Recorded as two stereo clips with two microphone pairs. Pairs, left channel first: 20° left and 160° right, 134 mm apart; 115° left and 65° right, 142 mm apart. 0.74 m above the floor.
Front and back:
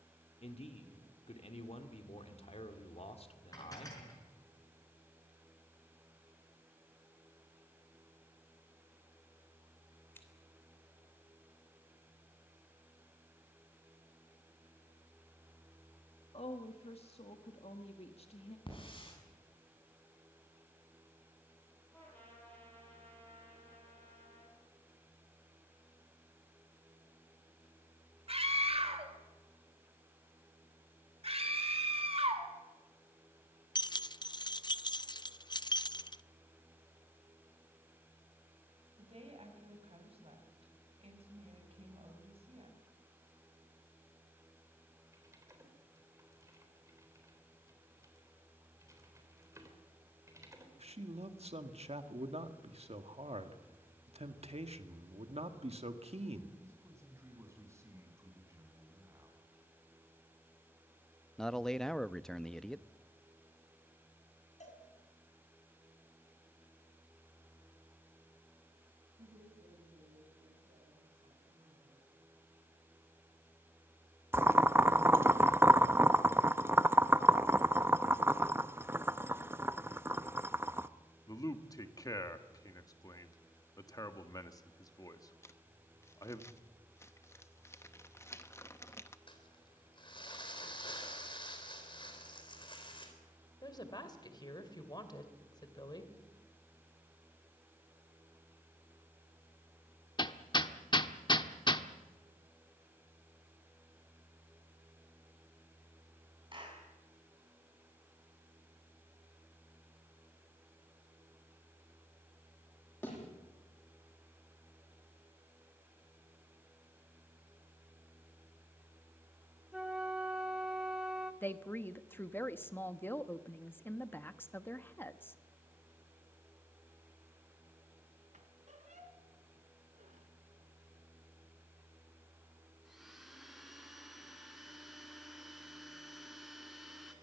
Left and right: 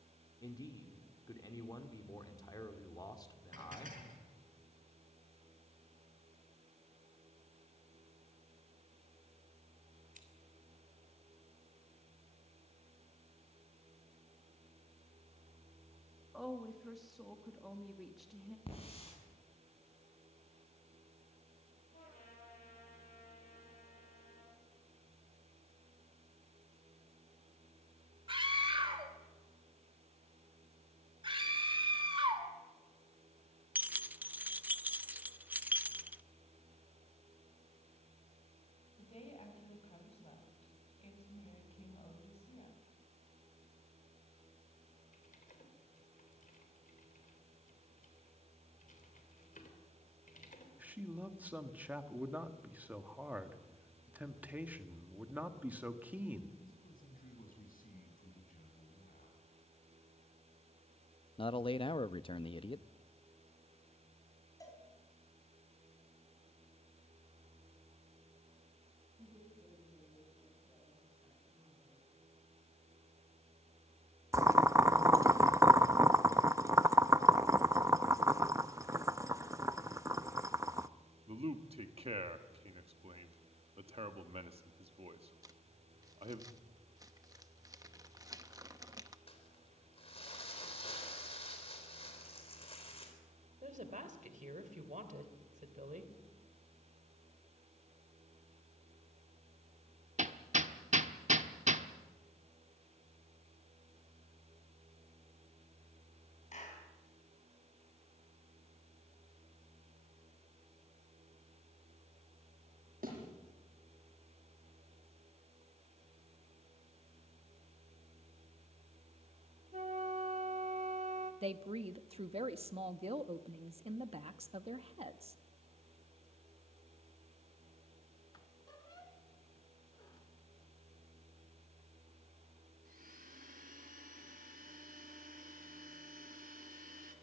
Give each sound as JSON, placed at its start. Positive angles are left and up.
{"t": 0.4, "sound": "a man speaking", "azimuth_deg": 55, "distance_m": 2.5}
{"t": 3.5, "sound": "dishes clattering", "azimuth_deg": -45, "distance_m": 5.5}
{"t": 10.2, "sound": "scissors", "azimuth_deg": -55, "distance_m": 3.0}
{"t": 16.3, "sound": "a woman speaking", "azimuth_deg": 25, "distance_m": 1.5}
{"t": 18.7, "sound": "a hiss", "azimuth_deg": 70, "distance_m": 6.5}
{"t": 21.9, "sound": "a trumpet", "azimuth_deg": 100, "distance_m": 10.0}
{"t": 28.3, "sound": "a scream", "azimuth_deg": -120, "distance_m": 2.5}
{"t": 33.8, "sound": "keys jangling", "azimuth_deg": 5, "distance_m": 0.6}
{"t": 39.0, "sound": "a woman speaking", "azimuth_deg": 155, "distance_m": 5.5}
{"t": 45.1, "sound": "typing on a keyboard", "azimuth_deg": 135, "distance_m": 3.5}
{"t": 50.8, "sound": "a man speaking", "azimuth_deg": -140, "distance_m": 1.6}
{"t": 56.6, "sound": "a man speaking", "azimuth_deg": 130, "distance_m": 5.0}
{"t": 61.4, "sound": "a man speaking", "azimuth_deg": 100, "distance_m": 0.5}
{"t": 64.6, "sound": "a cowbell", "azimuth_deg": 50, "distance_m": 5.0}
{"t": 69.2, "sound": "a woman speaking", "azimuth_deg": -140, "distance_m": 5.5}
{"t": 74.3, "sound": "boiling", "azimuth_deg": -105, "distance_m": 0.6}
{"t": 81.3, "sound": "a man speaking", "azimuth_deg": -35, "distance_m": 1.6}
{"t": 85.4, "sound": "crumpling", "azimuth_deg": -25, "distance_m": 1.0}
{"t": 89.3, "sound": "crumpling", "azimuth_deg": 70, "distance_m": 4.0}
{"t": 93.6, "sound": "a woman speaking", "azimuth_deg": -35, "distance_m": 2.5}
{"t": 100.2, "sound": "hammering", "azimuth_deg": -30, "distance_m": 1.1}
{"t": 106.5, "sound": "a clap", "azimuth_deg": 145, "distance_m": 6.0}
{"t": 113.0, "sound": "a thud", "azimuth_deg": -55, "distance_m": 8.5}
{"t": 119.7, "sound": "a flute", "azimuth_deg": -75, "distance_m": 2.0}
{"t": 121.4, "sound": "a woman speaking", "azimuth_deg": -45, "distance_m": 0.9}
{"t": 128.3, "sound": "a squeak", "azimuth_deg": 175, "distance_m": 1.8}
{"t": 132.8, "sound": "a blender", "azimuth_deg": -70, "distance_m": 2.5}